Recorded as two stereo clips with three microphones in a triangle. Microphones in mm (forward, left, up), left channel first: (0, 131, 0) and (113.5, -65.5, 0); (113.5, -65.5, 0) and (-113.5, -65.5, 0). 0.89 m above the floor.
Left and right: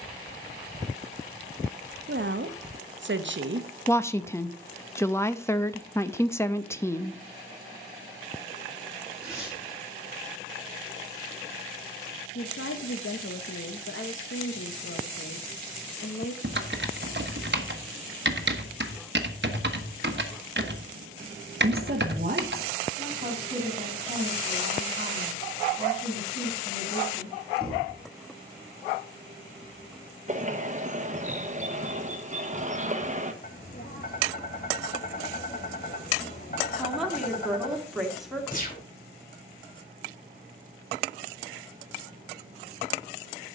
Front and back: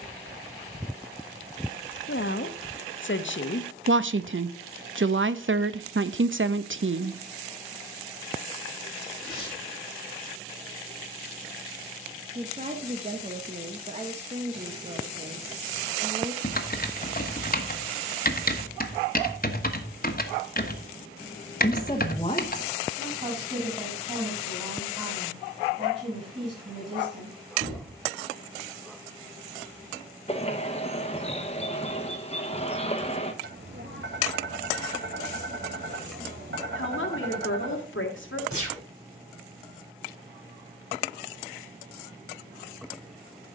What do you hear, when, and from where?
2.1 s a woman speaking: 30° right, 0.8 m
3.9 s a woman speaking: 165° right, 0.5 m
9.2 s tearing paper: 145° right, 7 m
12.3 s a woman speaking: 125° left, 0.8 m
16.4 s typing on a keyboard: 40° right, 1.1 m
21.6 s a woman speaking: 60° right, 1.1 m
23.0 s a woman speaking: 120° right, 7 m
27.6 s a thud: 155° right, 3 m
30.3 s a bird: 40° right, 1.1 m
33.4 s tapping: 160° left, 1.6 m
36.8 s a woman speaking: 30° left, 2 m
38.5 s a gunshot: 175° left, 3.5 m